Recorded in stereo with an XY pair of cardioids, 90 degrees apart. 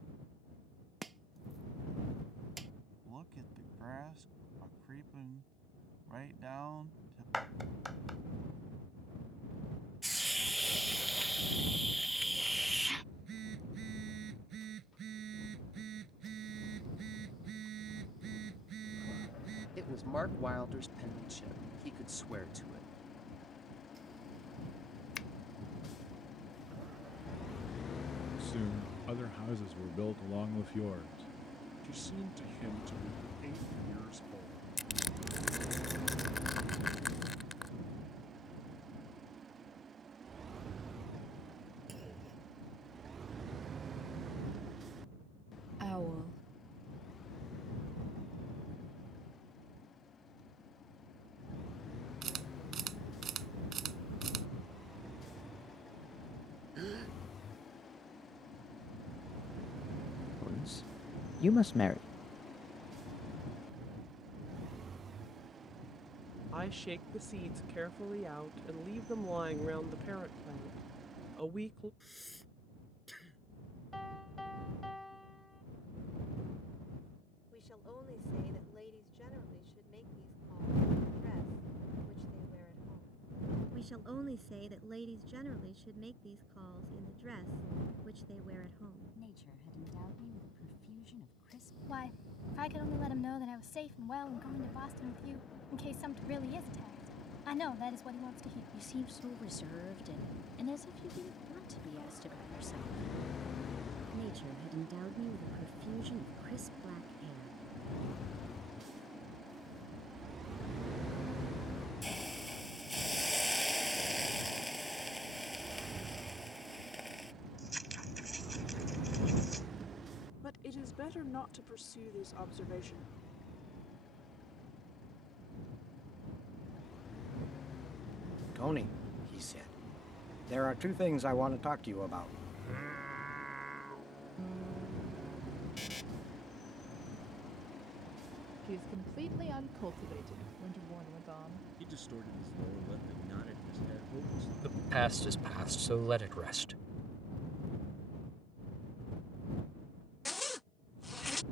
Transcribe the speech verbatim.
Look at the grass are creeping right down to It was Mark Wilder's penmanship. He could swear to it. Soon, other houses were built along the fjords. He seemed to him to be eight years old. Owl. You must marry. I shake the seeds carefully out and leave them lying round the parent plant. A week l- We shall only say that ladies generally should make these calls in the dress which they wear at home. We shall only say that ladies generally should make these calls in the dress which they wear at home. Nature had endowed me with a profusion of crisp. Why, if I could only let him know that I was safe and well and going to Boston with you, in case something really is attacked. I know that is what he wants to hear. You seem so reserved and, and as if you didn't want to be asked about yourself. Nature had endowed me with a profusion of crisp black hair. But it is better not to pursue this observation. Tony, he said, there are two things I want to talk to you about. He is completely uncultivated, Winterbourne went on. He distorted his lower lip and nodded his head hopelessly. The past is past, so let it rest.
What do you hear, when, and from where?
1.0 s chopping: 30° right
3.0 s a man speaking: 60° right
7.3 s a clap: 5° right
10.0 s a hiss: 10° right
13.0 s a phone buzzing: 65° right
19.8 s a woman speaking: 10° left
25.1 s a finger snap: 50° left
28.4 s a man speaking: 40° left
31.8 s a man speaking: 20° right
34.8 s crushing: 20° left
41.9 s a clunk: 25° right
45.8 s a woman speaking: 25° right
52.2 s a camera shutter: 70° right
56.8 s a gasp: 65° right
60.4 s a man speaking: 35° left
66.5 s a woman speaking: 15° right
72.0 s breathing: straight ahead
73.9 s a piano: 5° left
77.5 s a woman speaking: 30° left
83.7 s a woman speaking: 30° right
89.2 s a woman speaking: 65° left
91.9 s a woman speaking: 65° left
98.7 s a woman speaking: 45° left
104.1 s a woman speaking: 65° right
112.0 s a hiss: straight ahead
117.6 s scissors: 15° right
120.4 s a woman speaking: 60° left
128.6 s a man speaking: 5° right
132.5 s singing: 25° right
134.4 s a guitar: 25° right
135.8 s a buzzer: 20° left
138.6 s a woman speaking: 45° right
141.8 s a man speaking: 55° right
144.6 s a man speaking: 40° right
150.2 s a zipper: 15° left